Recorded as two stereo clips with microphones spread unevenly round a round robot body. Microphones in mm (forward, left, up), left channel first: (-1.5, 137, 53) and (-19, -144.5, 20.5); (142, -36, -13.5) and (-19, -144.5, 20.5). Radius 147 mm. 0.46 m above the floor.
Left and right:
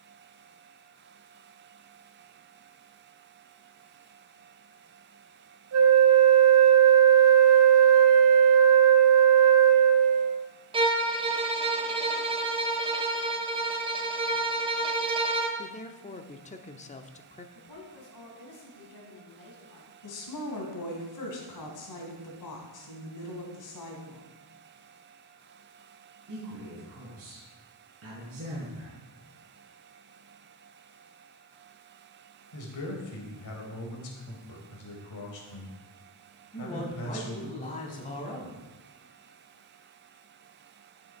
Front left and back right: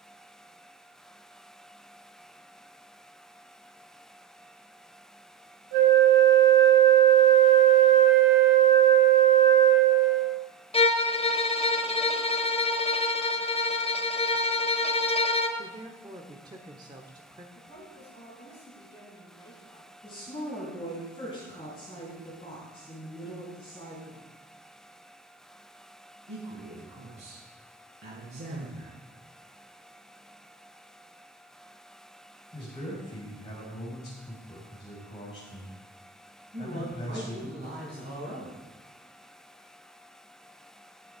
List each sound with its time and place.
5.7 s a flute: 125° right, 1.3 m
10.7 s a violin: 25° right, 1.1 m
15.6 s a woman speaking: 145° left, 0.9 m
17.6 s a woman speaking: 95° left, 4.5 m
20.0 s a woman speaking: 110° left, 3.5 m
26.3 s a man speaking: 135° right, 5.5 m
32.5 s a man speaking: 100° left, 3 m
36.5 s a man speaking: 155° left, 3 m